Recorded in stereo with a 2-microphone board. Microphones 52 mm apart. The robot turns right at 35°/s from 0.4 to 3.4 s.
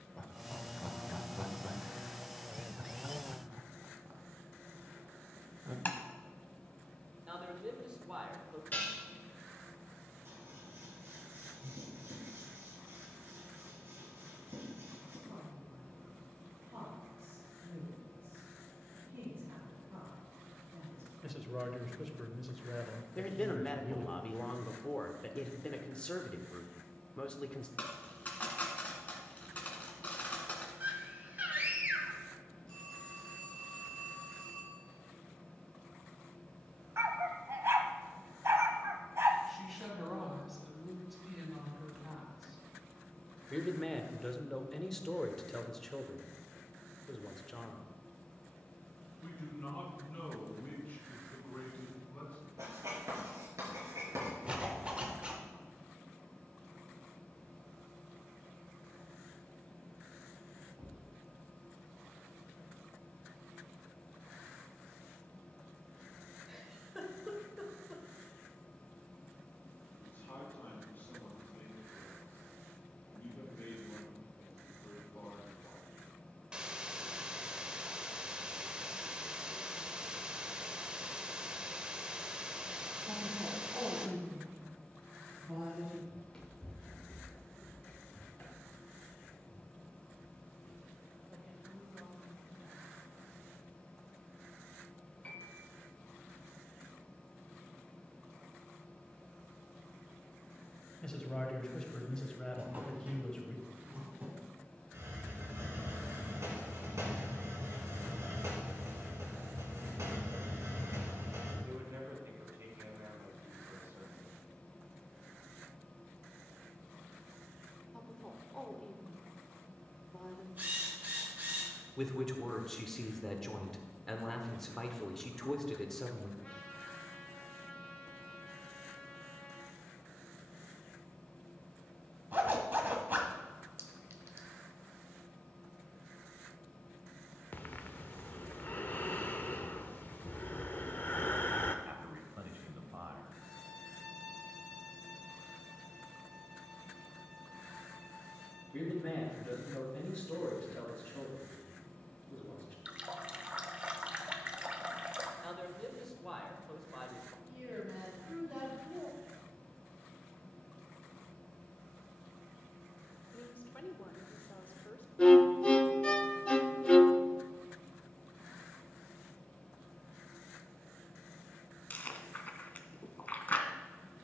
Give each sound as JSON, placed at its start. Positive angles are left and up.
{"t": 0.2, "sound": "laughter", "side_deg": 10, "distance_m": 1.2}
{"t": 5.8, "sound": "tapping", "side_deg": 30, "distance_m": 1.0}
{"t": 7.2, "sound": "a man speaking", "side_deg": -20, "distance_m": 1.4}
{"t": 8.7, "sound": "dishes clattering", "side_deg": 30, "distance_m": 3.5}
{"t": 10.2, "sound": "scissors", "side_deg": -60, "distance_m": 2.5}
{"t": 15.3, "sound": "a woman speaking", "side_deg": -65, "distance_m": 5.5}
{"t": 21.2, "sound": "a man speaking", "side_deg": 0, "distance_m": 1.3}
{"t": 23.1, "sound": "a man speaking", "side_deg": 20, "distance_m": 0.8}
{"t": 27.8, "sound": "a dropped coin", "side_deg": 30, "distance_m": 1.7}
{"t": 30.8, "sound": "a scream", "side_deg": -35, "distance_m": 1.4}
{"t": 32.7, "sound": "a phone ringing", "side_deg": 20, "distance_m": 4.5}
{"t": 37.0, "sound": "a dog barking", "side_deg": -55, "distance_m": 0.8}
{"t": 39.5, "sound": "a woman speaking", "side_deg": 0, "distance_m": 3.5}
{"t": 43.5, "sound": "a man speaking", "side_deg": 5, "distance_m": 1.1}
{"t": 49.2, "sound": "a man speaking", "side_deg": 35, "distance_m": 3.5}
{"t": 52.6, "sound": "writing", "side_deg": -80, "distance_m": 5.0}
{"t": 54.5, "sound": "a zipper", "side_deg": -25, "distance_m": 1.6}
{"t": 60.8, "sound": "a thud", "side_deg": -30, "distance_m": 4.5}
{"t": 66.5, "sound": "a giggle", "side_deg": -5, "distance_m": 1.8}
{"t": 70.0, "sound": "a man speaking", "side_deg": 50, "distance_m": 4.5}
{"t": 76.5, "sound": "a hiss", "side_deg": -15, "distance_m": 0.9}
{"t": 83.1, "sound": "a woman speaking", "side_deg": -15, "distance_m": 3.5}
{"t": 86.1, "sound": "running footsteps", "side_deg": 15, "distance_m": 3.5}
{"t": 91.3, "sound": "a woman speaking", "side_deg": -5, "distance_m": 2.5}
{"t": 95.2, "sound": "a piano", "side_deg": 20, "distance_m": 4.0}
{"t": 101.0, "sound": "a man speaking", "side_deg": 15, "distance_m": 2.0}
{"t": 102.5, "sound": "a drawer", "side_deg": -40, "distance_m": 1.9}
{"t": 104.9, "sound": "a hiss", "side_deg": -75, "distance_m": 3.5}
{"t": 111.6, "sound": "a man speaking", "side_deg": -60, "distance_m": 3.5}
{"t": 117.9, "sound": "a woman speaking", "side_deg": 20, "distance_m": 1.2}
{"t": 120.6, "sound": "a drill", "side_deg": -40, "distance_m": 4.0}
{"t": 122.0, "sound": "a man speaking", "side_deg": 5, "distance_m": 1.2}
{"t": 126.4, "sound": "a trumpet", "side_deg": 25, "distance_m": 2.5}
{"t": 132.3, "sound": "a zipper", "side_deg": -35, "distance_m": 1.3}
{"t": 133.8, "sound": "a clink", "side_deg": -65, "distance_m": 1.1}
{"t": 137.5, "sound": "breathing", "side_deg": 40, "distance_m": 0.6}
{"t": 141.8, "sound": "a man speaking", "side_deg": -45, "distance_m": 1.5}
{"t": 143.3, "sound": "a violin", "side_deg": 15, "distance_m": 4.5}
{"t": 148.7, "sound": "a man speaking", "side_deg": 35, "distance_m": 3.5}
{"t": 152.8, "sound": "a running tap", "side_deg": -20, "distance_m": 0.8}
{"t": 155.4, "sound": "a man speaking", "side_deg": 5, "distance_m": 1.9}
{"t": 157.5, "sound": "a woman speaking", "side_deg": -25, "distance_m": 4.5}
{"t": 163.3, "sound": "a woman speaking", "side_deg": 35, "distance_m": 1.1}
{"t": 165.2, "sound": "a violin", "side_deg": 20, "distance_m": 0.5}
{"t": 171.9, "sound": "chewing", "side_deg": 40, "distance_m": 0.9}